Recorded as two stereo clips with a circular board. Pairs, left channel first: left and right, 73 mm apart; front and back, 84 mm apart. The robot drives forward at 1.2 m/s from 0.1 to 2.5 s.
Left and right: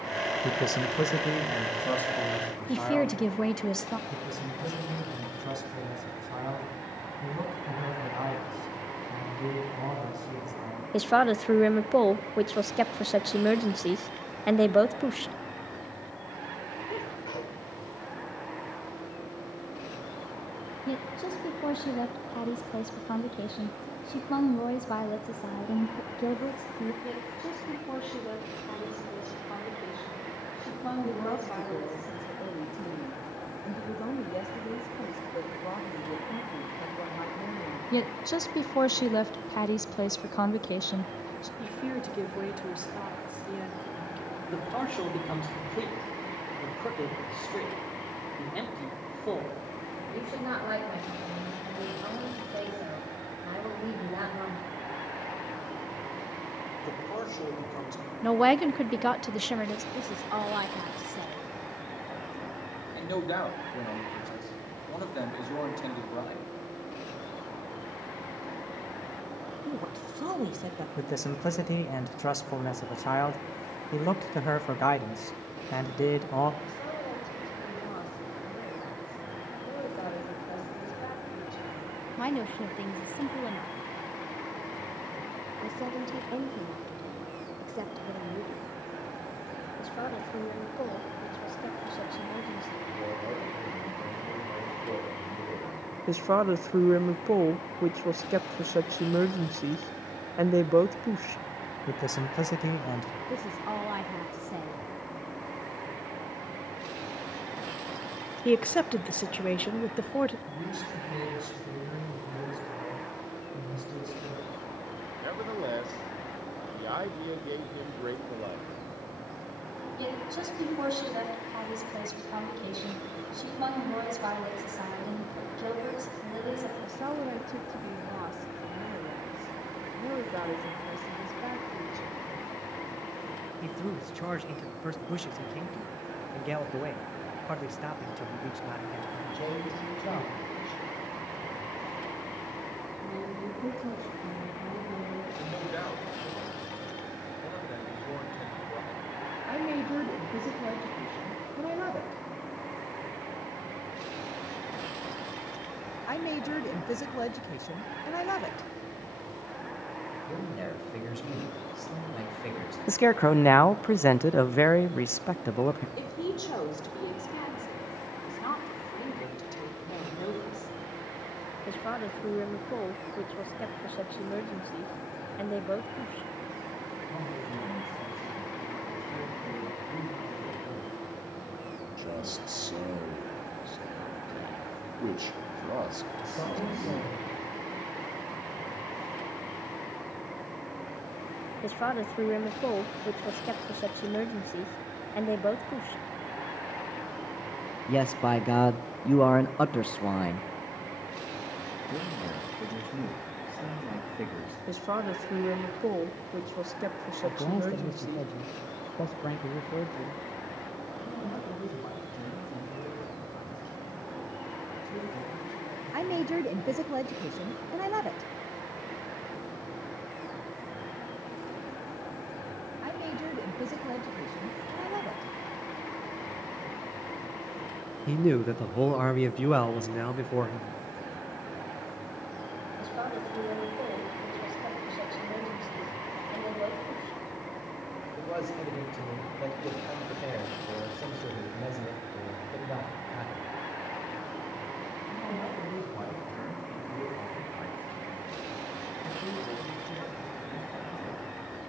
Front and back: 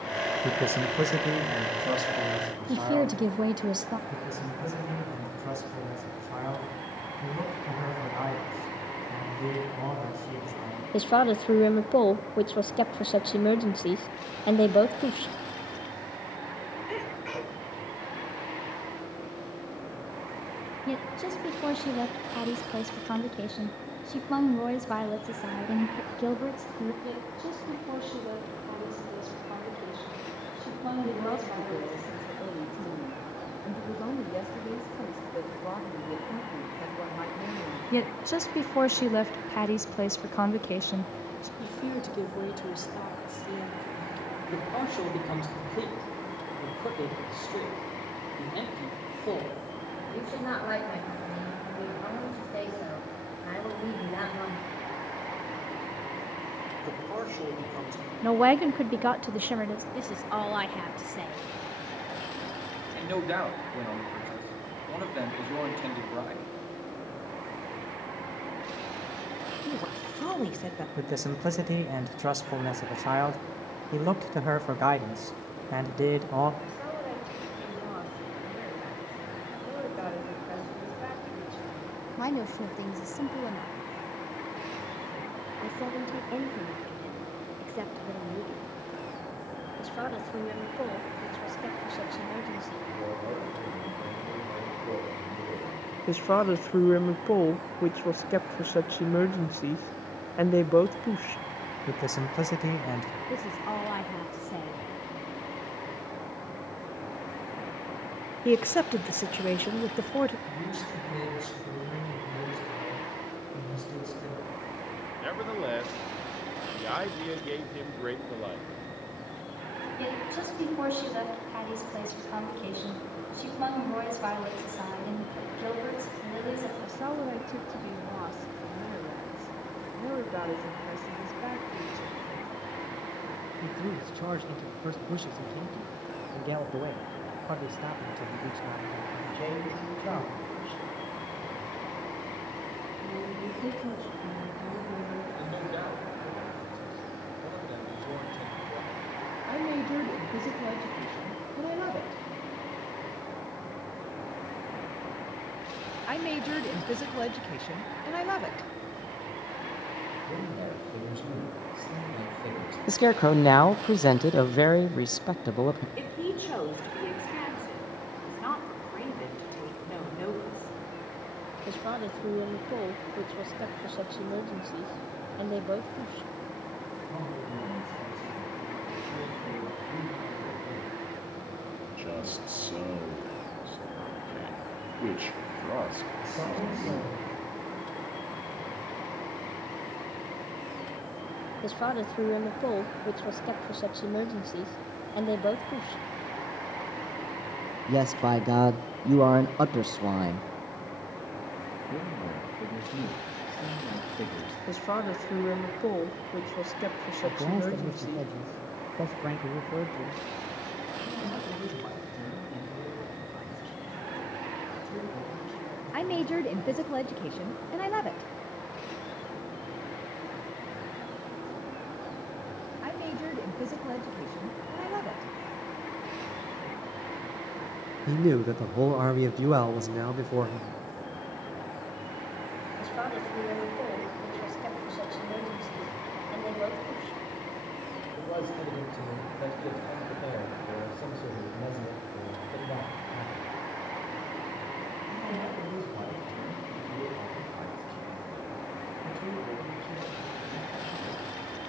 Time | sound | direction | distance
0.4 | a man speaking | 105° left | 1.2 m
2.7 | a woman speaking | 170° left | 0.9 m
4.1 | a man speaking | 125° right | 7 m
10.9 | a woman speaking | straight ahead | 0.6 m
16.9 | a sneeze | 85° left | 3.5 m
20.9 | a woman speaking | 80° left | 1.2 m
27.0 | a woman speaking | 160° left | 3 m
31.0 | a woman speaking | 60° left | 2 m
37.9 | a woman speaking | 55° left | 0.8 m
41.6 | a woman speaking | 20° right | 2.5 m
44.5 | a man speaking | 15° left | 2.5 m
50.0 | a woman speaking | 60° right | 4 m
56.8 | a man speaking | 120° left | 3.5 m
58.2 | a woman speaking | 175° left | 0.6 m
59.9 | a woman speaking | 105° right | 1.3 m
62.9 | a man speaking | 110° left | 3 m
69.7 | a woman speaking | 75° right | 1.9 m
71.0 | a man speaking | 130° left | 1.1 m
76.6 | a woman speaking | 105° left | 6 m
82.2 | a woman speaking | 30° left | 0.6 m
85.6 | a woman speaking | 115° right | 1.7 m
89.8 | a woman speaking | 90° left | 2.5 m
92.9 | a man speaking | 145° right | 5.5 m
96.1 | a woman speaking | 55° right | 0.5 m
101.9 | a man speaking | 50° left | 0.7 m
103.3 | a woman speaking | 50° right | 0.6 m
108.5 | a woman speaking | 35° left | 0.7 m
110.5 | a man speaking | 80° right | 8 m
115.2 | a man speaking | 100° right | 0.9 m
120.0 | a woman speaking | 115° right | 8.5 m
126.8 | a woman speaking | 130° right | 1.4 m
133.6 | a man speaking | 175° right | 0.8 m
139.1 | a man speaking | 70° left | 5 m
143.0 | a woman speaking | 140° right | 8 m
145.4 | a man speaking | 160° left | 6 m
149.5 | a woman speaking | 150° right | 1.8 m
156.1 | a woman speaking | 70° left | 0.7 m
160.3 | a man speaking | 175° left | 6 m
162.9 | a man speaking | 35° left | 0.5 m
166.0 | a woman speaking | 65° left | 3.5 m
171.7 | a woman speaking | 160° left | 0.7 m
177.1 | a man speaking | 130° left | 7.5 m
182.0 | a man speaking | 110° right | 1.7 m
186.2 | a man speaking | 125° left | 6 m
191.6 | a woman speaking | 30° left | 0.7 m
197.9 | a man speaking | 160° left | 0.6 m
201.9 | a man speaking | 25° right | 1.4 m
204.7 | a woman speaking | 50° right | 1.3 m
207.2 | a man speaking | 120° left | 0.6 m
211.0 | a man speaking | 95° left | 8.5 m
215.9 | a woman speaking | 65° right | 0.5 m
222.8 | a woman speaking | 125° right | 1.2 m
228.1 | a man speaking | 160° left | 0.7 m
232.8 | a woman speaking | 100° right | 5 m
238.2 | a man speaking | straight ahead | 4 m
245.1 | a man speaking | 155° left | 7.5 m